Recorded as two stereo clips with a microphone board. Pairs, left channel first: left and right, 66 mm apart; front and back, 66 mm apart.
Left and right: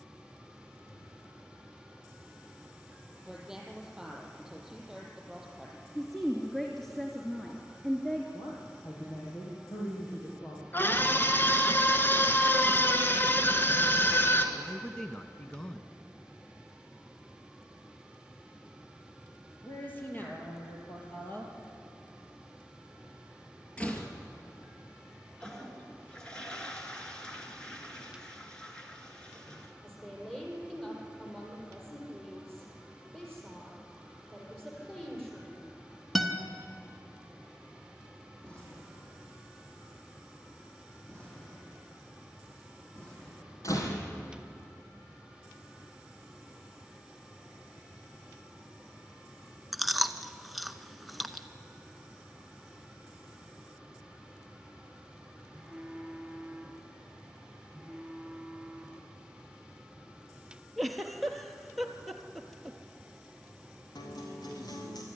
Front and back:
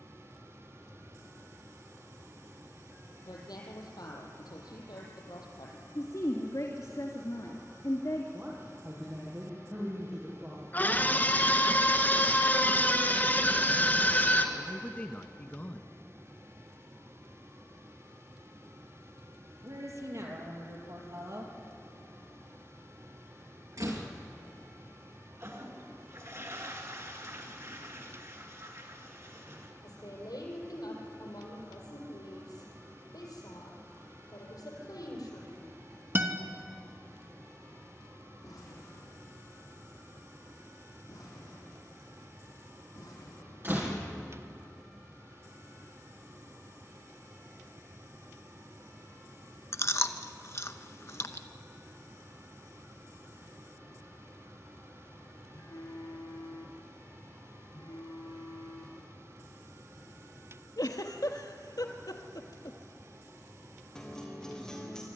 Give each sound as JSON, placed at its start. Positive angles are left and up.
{"t": 0.9, "sound": "breathing", "azimuth_deg": 80, "distance_m": 4.5}
{"t": 3.3, "sound": "a woman speaking", "azimuth_deg": -5, "distance_m": 6.0}
{"t": 6.0, "sound": "a woman speaking", "azimuth_deg": 5, "distance_m": 1.8}
{"t": 8.3, "sound": "a woman speaking", "azimuth_deg": 120, "distance_m": 5.0}
{"t": 10.7, "sound": "a scream", "azimuth_deg": 50, "distance_m": 1.7}
{"t": 14.6, "sound": "a man speaking", "azimuth_deg": 25, "distance_m": 1.1}
{"t": 19.6, "sound": "a woman speaking", "azimuth_deg": 150, "distance_m": 4.0}
{"t": 23.8, "sound": "a door slam", "azimuth_deg": 160, "distance_m": 2.5}
{"t": 25.4, "sound": "a toilet flushing", "azimuth_deg": 160, "distance_m": 2.0}
{"t": 29.8, "sound": "a woman speaking", "azimuth_deg": 10, "distance_m": 5.0}
{"t": 36.1, "sound": "a guitar", "azimuth_deg": 180, "distance_m": 1.3}
{"t": 38.4, "sound": "an explosion", "azimuth_deg": 20, "distance_m": 4.5}
{"t": 43.6, "sound": "a door slam", "azimuth_deg": 125, "distance_m": 3.0}
{"t": 49.7, "sound": "chewing", "azimuth_deg": 0, "distance_m": 0.7}
{"t": 55.5, "sound": "a phone buzzing", "azimuth_deg": -15, "distance_m": 3.0}
{"t": 60.8, "sound": "a giggle", "azimuth_deg": 0, "distance_m": 1.3}
{"t": 64.0, "sound": "a guitar", "azimuth_deg": 80, "distance_m": 4.0}